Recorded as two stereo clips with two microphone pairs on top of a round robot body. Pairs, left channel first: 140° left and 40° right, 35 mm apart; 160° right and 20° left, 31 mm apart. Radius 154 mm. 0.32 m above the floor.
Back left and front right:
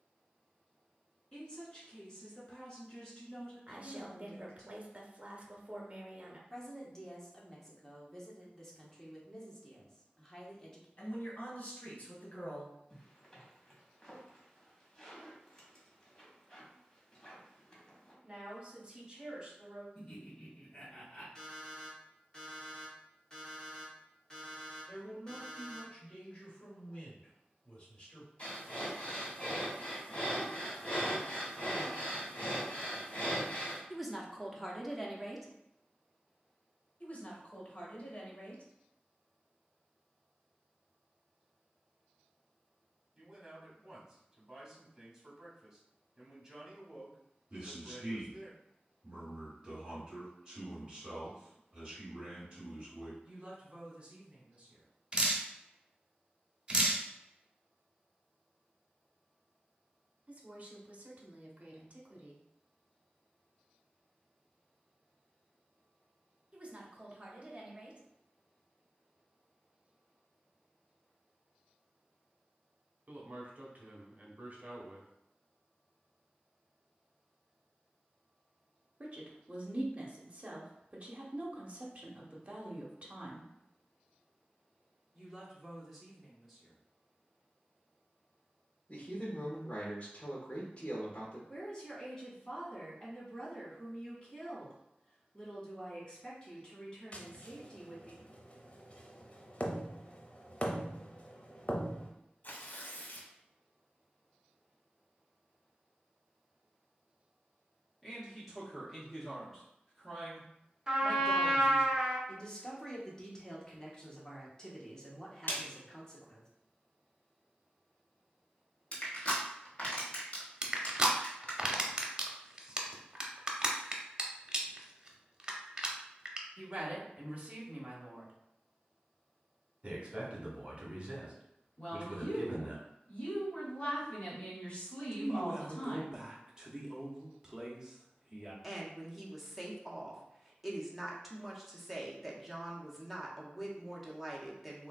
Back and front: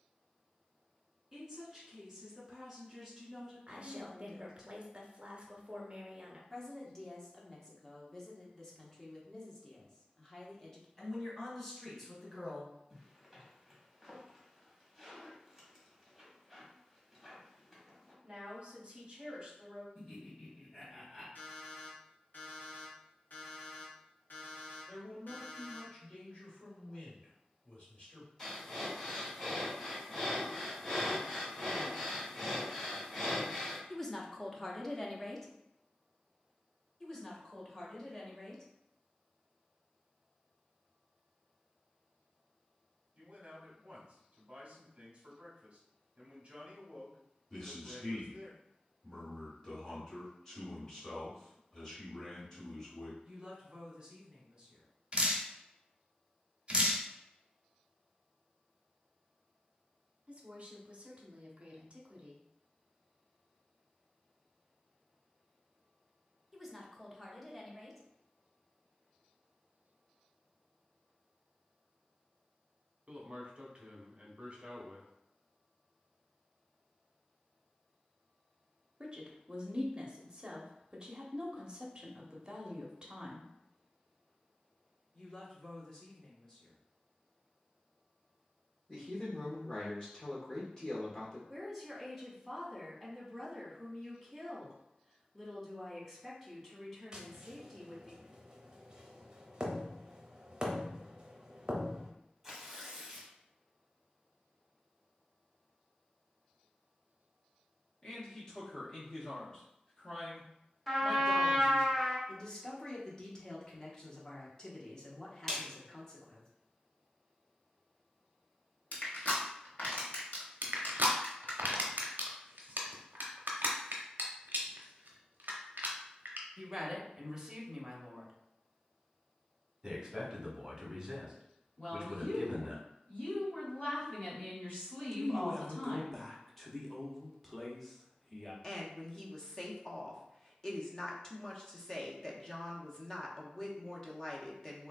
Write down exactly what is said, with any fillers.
In such cases, the passengers do not agree. I shall get her place the flask before Mariana. President Diaz of Mexico visited this country with Missus Diaz, a highly educated... And when you're on the streets with the girl... Now, since he cherished the road... There will not be much danger from wind, was Mister He was not cold-hearted at any rate. He was not cold-hearted at any rate. He went out at once to buy some things for breakfast, and when Johnny awoke, "This is he," murmured the hunter to himself as he ran to his wig. "You left Vaux this evening, monsieur." This warship was certainly of great antiquity. He was not cold-hearted at any rate. Philip marched up to him and burst out with, Bridget was neatness itself, but she had no conception of the value of time. "You left Vaux this evening, monsieur." The heathen Roman writers tell a great deal about the... Where is your aged father and the brother whom you killed? Little do I expect you to return in safety with the... And he took her in his arms, crying, "My darling." The discovery of the detailed connections of our activities and what happens in consequence. He read it and received me, my lord. They expected the boy to resist, well, which would have you, given them. You were laughing at me in your sleeve all the time. Go back to the old place, he asked. And when he was safe off, it is not too much to say that John was not a whit more delighted than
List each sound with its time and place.
1.3 s a woman speaking: 115° left, 1.6 m
3.7 s a woman speaking: 10° right, 0.9 m
6.5 s a woman speaking: 165° left, 1.1 m
11.0 s a man speaking: 130° left, 1.8 m
12.9 s a zipper: 120° left, 1.4 m
18.2 s a woman speaking: 15° left, 1.4 m
19.9 s laughter: 160° left, 1.5 m
21.4 s an alarm clock: 155° right, 1.2 m
24.9 s a man speaking: straight behind, 1.9 m
28.4 s breathing: 140° left, 2.0 m
33.9 s a woman speaking: 170° right, 0.8 m
37.0 s a woman speaking: 140° left, 1.3 m
43.2 s a man speaking: 40° left, 1.2 m
47.5 s a man speaking: 115° right, 1.6 m
53.2 s a woman speaking: 30° right, 1.4 m
55.1 s dripping: 10° left, 1.2 m
60.3 s a woman speaking: 20° right, 1.0 m
66.5 s a woman speaking: 85° right, 1.0 m
73.1 s a man speaking: 30° right, 1.0 m
79.0 s a woman speaking: 40° right, 0.9 m
85.1 s a woman speaking: 155° right, 1.5 m
88.9 s a man speaking: 150° left, 1.1 m
91.5 s a woman speaking: 125° left, 1.7 m
97.1 s tapping: 85° left, 0.5 m
102.4 s tearing paper: 100° left, 0.7 m
108.0 s a man speaking: 160° right, 1.1 m
110.9 s a trumpet: 115° right, 1.2 m
112.3 s a man speaking: 165° left, 1.1 m
115.5 s a snare drum: 120° left, 0.6 m
118.9 s crushing: 175° right, 1.3 m
120.6 s crushing: 25° left, 0.6 m
126.6 s a woman speaking: 65° right, 0.9 m
129.8 s a man speaking: 35° right, 1.2 m
131.8 s a woman speaking: 175° left, 1.9 m
135.1 s a man speaking: 115° right, 1.0 m
138.6 s a woman speaking: 155° right, 1.0 m